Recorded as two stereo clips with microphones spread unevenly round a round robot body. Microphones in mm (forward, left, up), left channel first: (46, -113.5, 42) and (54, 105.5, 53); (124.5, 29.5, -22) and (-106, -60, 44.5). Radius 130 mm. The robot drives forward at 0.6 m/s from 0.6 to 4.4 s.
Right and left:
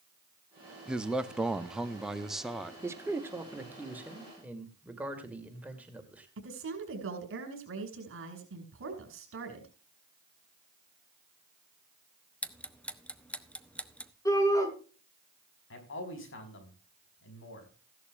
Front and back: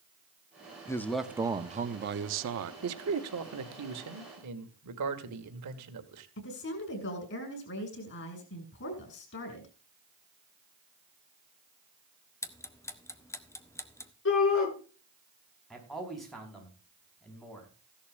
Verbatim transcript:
His left arm hung by his side. His critics often accuse him, in regard to the invention of the sh- At the sound of the gold, Aramis raised his eyes, and Porthos started. I've always found them, and more.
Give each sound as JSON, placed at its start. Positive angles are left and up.
{"t": 0.9, "sound": "a man speaking", "azimuth_deg": 0, "distance_m": 0.8}
{"t": 2.8, "sound": "a man speaking", "azimuth_deg": 165, "distance_m": 1.3}
{"t": 6.4, "sound": "a woman speaking", "azimuth_deg": 65, "distance_m": 5.5}
{"t": 12.4, "sound": "ticking", "azimuth_deg": -15, "distance_m": 1.3}
{"t": 14.2, "sound": "a shout", "azimuth_deg": -15, "distance_m": 7.0}
{"t": 15.7, "sound": "a man speaking", "azimuth_deg": -65, "distance_m": 5.5}